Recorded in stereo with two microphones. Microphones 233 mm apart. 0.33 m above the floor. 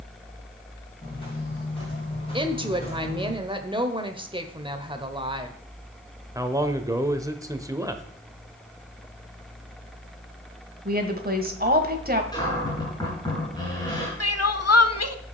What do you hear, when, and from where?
1.0 s footsteps: 20° left (ahead or behind), 6.5 m; by 3.3 s 25° left (ahead or behind), 2.5 m
2.3 s a woman speaking: 20° right (ahead or behind), 1.0 m
6.3 s a man speaking: 15° right (ahead or behind), 0.9 m
10.8 s a woman speaking: 40° right (ahead or behind), 1.3 m
12.3 s a cupboard door: 15° left (ahead or behind), 4.5 m
14.2 s crying: 80° left, 0.7 m